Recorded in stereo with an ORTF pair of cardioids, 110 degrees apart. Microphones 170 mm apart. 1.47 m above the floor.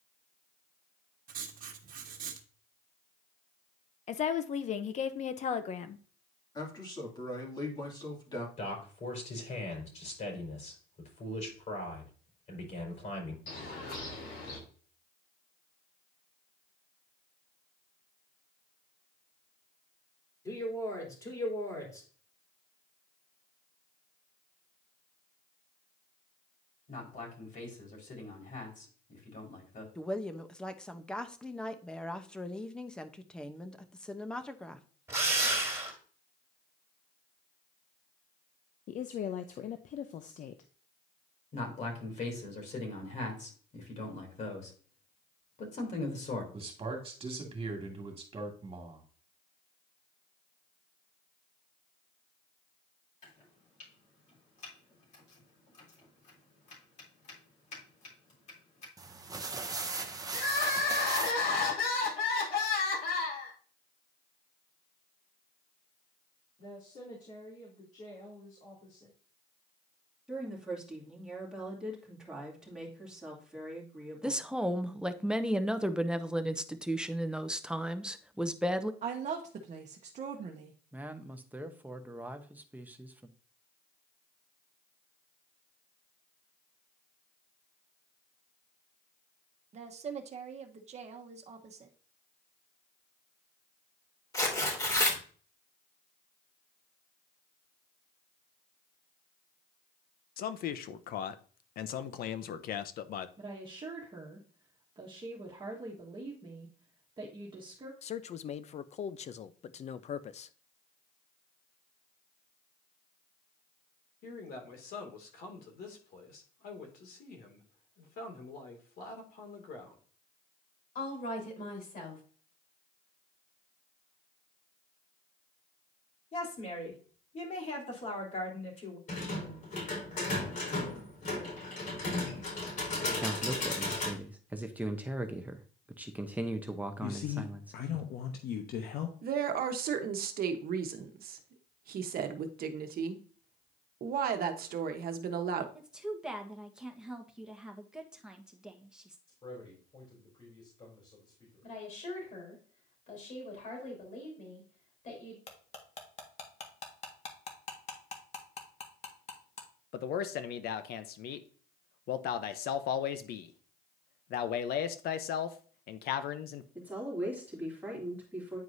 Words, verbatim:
As I was leaving, he gave me a telegram. After supper, I laid myself down. Doc forced his hand to steadiness with foolish pride and began climbing. To your wards, to your wards. Not blacking faces or sitting on hats, if you don't like the... To William, it was like some ghastly nightmare after an evening's entertainment at the cinematograph. The Israelites were in a pitiful state. Not blacking faces or sitting on hats, if you don't like those. But something of the sort. The sparks disappeared into its dark maw. The cemetery of the jail is opposite. During the first evening, Arabella did contrive to make herself very agreeable. This home, like many another benevolent institution in those times, was badly... I loved the place extraordinarily. Man must therefore derive his species from... The cemetery of the jail is opposite. Some fish were caught, and some clams were cast up by... But I assured her, though she would hardly believe me, that you discovered... Search was made for a cold chisel, but to no purpose. Hearing that my son was come to this place, I went to see him, and found him lying flat upon the ground. I'll write it myself. Yes, Mary, you may have the flower garden if you... Looked at Mercedes as if to interrogate her, but she continued to walk on you in see, silence. I don't want you to help. There are certain state reasons, he said with dignity, why that story has been allowed. It's too bad that I can't help you to have a good time today, she said. Brevity pointed to the previous dumbness of the speaker. But I assured her, though she would hardly believe me, that you... But the worst enemy thou canst meet, wilt thou thyself always be. Thou waylayest thyself in caverns and... It's all a waste to be frightened before...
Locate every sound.
1.3 s writing: 55° right, 1.3 m
4.1 s a woman speaking: 45° left, 0.8 m
6.5 s a man speaking: 25° left, 2.5 m
8.6 s a man speaking: 45° left, 4.5 m
13.5 s a bird: 60° left, 3.5 m
20.4 s a man speaking: 20° left, 3.5 m
26.9 s a man speaking: 50° left, 5 m
29.9 s a woman speaking: 5° left, 0.8 m
35.1 s a drill: 15° right, 3 m
38.9 s a woman speaking: 45° left, 0.6 m
41.5 s a man speaking: 45° left, 3 m
46.5 s a man speaking: 35° right, 2.5 m
53.2 s chopping: 45° left, 3.5 m
59.0 s crumpling: 20° right, 0.9 m
60.3 s crying: 60° left, 2.5 m
66.6 s a woman speaking: 45° left, 3 m
70.3 s a woman speaking: 5° right, 2.5 m
74.2 s a woman speaking: 5° right, 0.6 m
79.0 s a woman speaking: 45° right, 0.9 m
80.9 s a man speaking: 10° right, 0.9 m
89.7 s a woman speaking: 40° right, 1.2 m
94.3 s tearing paper: 20° left, 3 m
100.4 s a man speaking: 60° left, 0.8 m
103.4 s a woman speaking: 25° right, 1.7 m
108.0 s a man speaking: 40° left, 0.6 m
114.2 s a man speaking: 60° left, 2.5 m
121.0 s a woman speaking: 55° left, 4 m
126.3 s a woman speaking: 40° left, 3.5 m
129.1 s a rattle: 50° left, 4.5 m
133.1 s a man speaking: 10° right, 0.7 m
137.0 s a man speaking: 70° left, 1.0 m
139.2 s a woman speaking: 60° right, 1.1 m
145.8 s a woman speaking: 5° right, 1.4 m
149.3 s a man speaking: 30° left, 3.5 m
151.6 s a woman speaking: 50° left, 4 m
155.5 s cutlery clinking: 45° left, 1.6 m
159.9 s a man speaking: 65° left, 0.8 m
166.8 s a woman speaking: 10° right, 3 m